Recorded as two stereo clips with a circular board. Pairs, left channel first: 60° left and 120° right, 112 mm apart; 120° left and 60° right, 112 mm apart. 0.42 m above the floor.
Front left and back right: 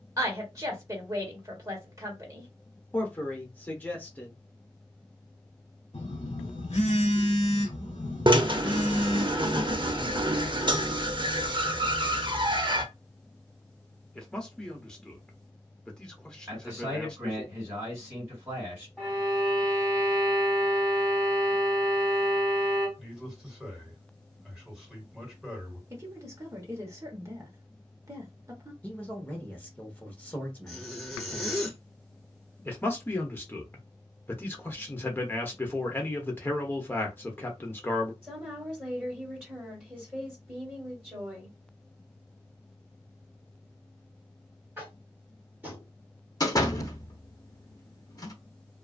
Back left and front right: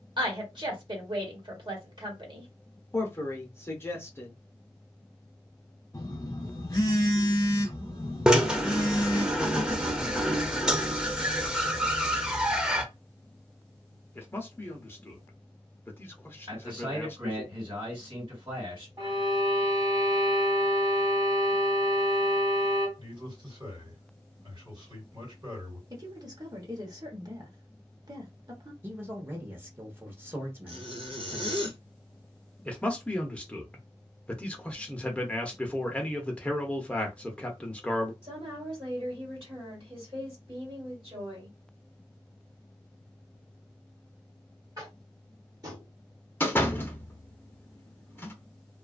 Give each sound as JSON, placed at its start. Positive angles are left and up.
{"t": 0.2, "sound": "a woman speaking", "azimuth_deg": -70, "distance_m": 1.3}
{"t": 2.9, "sound": "a man speaking", "azimuth_deg": 105, "distance_m": 0.8}
{"t": 5.9, "sound": "a phone buzzing", "azimuth_deg": 65, "distance_m": 0.7}
{"t": 8.3, "sound": "a drill", "azimuth_deg": -140, "distance_m": 0.5}
{"t": 14.1, "sound": "a man speaking", "azimuth_deg": 130, "distance_m": 0.8}
{"t": 16.5, "sound": "a man speaking", "azimuth_deg": -65, "distance_m": 1.8}
{"t": 19.0, "sound": "a violin", "azimuth_deg": -20, "distance_m": 1.7}
{"t": 23.0, "sound": "a man speaking", "azimuth_deg": -35, "distance_m": 1.9}
{"t": 25.9, "sound": "a woman speaking", "azimuth_deg": -75, "distance_m": 1.1}
{"t": 28.8, "sound": "a man speaking", "azimuth_deg": -5, "distance_m": 1.1}
{"t": 30.7, "sound": "a zipper", "azimuth_deg": -25, "distance_m": 1.3}
{"t": 32.6, "sound": "a man speaking", "azimuth_deg": 70, "distance_m": 0.7}
{"t": 38.2, "sound": "a woman speaking", "azimuth_deg": -35, "distance_m": 1.8}
{"t": 44.8, "sound": "tapping", "azimuth_deg": -55, "distance_m": 1.6}
{"t": 46.4, "sound": "a door slam", "azimuth_deg": 70, "distance_m": 0.6}